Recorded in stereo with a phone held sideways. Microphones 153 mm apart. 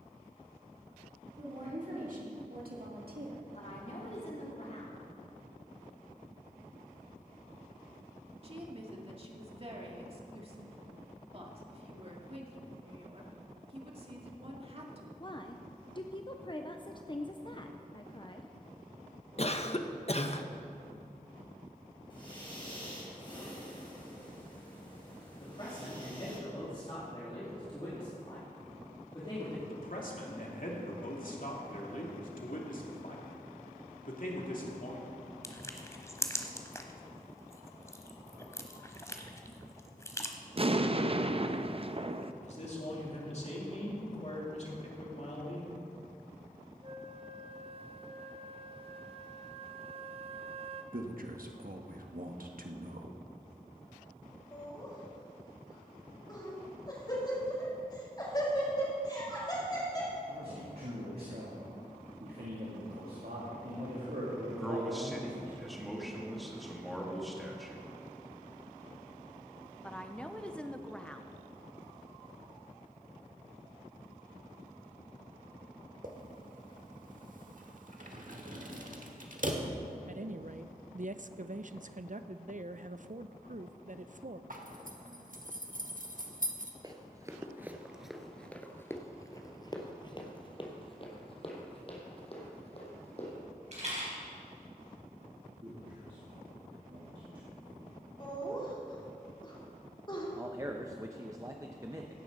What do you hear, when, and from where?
1.4 s a woman speaking: 50° right (ahead or behind), 3 m; by 3.5 s 75° right (ahead or behind), 2 m
3.5 s a woman speaking: 50° left (ahead or behind), 3 m
8.4 s a woman speaking: 40° right (ahead or behind), 2 m
15.2 s a woman speaking: 35° left (ahead or behind), 0.6 m
19.4 s a cough: 45° left (ahead or behind), 0.9 m
22.1 s breathing: 30° left (ahead or behind), 4 m
25.4 s a man speaking: 35° left (ahead or behind), 2.5 m
29.7 s a man speaking: 65° left (ahead or behind), 2.5 m
35.4 s crushing: 20° left (ahead or behind), 1.1 m
40.6 s an explosion: 40° right (ahead or behind), 0.5 m
42.4 s a man speaking: 50° left (ahead or behind), 3 m
46.8 s a flute: 40° right (ahead or behind), 1.0 m
50.9 s a man speaking: 70° right (ahead or behind), 1.2 m
54.5 s laughter: 25° left (ahead or behind), 5 m
60.3 s a man speaking: 75° right (ahead or behind), 2.5 m
64.5 s a man speaking: centre (ahead or behind), 2.5 m
69.8 s a woman speaking: 10° left (ahead or behind), 0.7 m
76.0 s a drawer: 60° right (ahead or behind), 1.3 m
80.1 s a woman speaking: 55° right (ahead or behind), 0.5 m
84.5 s a zipper: 65° right (ahead or behind), 1.3 m
86.8 s running footsteps: 25° right (ahead or behind), 1.3 m; by 93.3 s 40° left (ahead or behind), 3.5 m
93.7 s a rattle: 50° right (ahead or behind), 4.5 m
95.6 s a man speaking: 35° right (ahead or behind), 2.5 m
98.2 s laughter: 30° left (ahead or behind), 3 m
100.4 s a man speaking: 20° right (ahead or behind), 0.6 m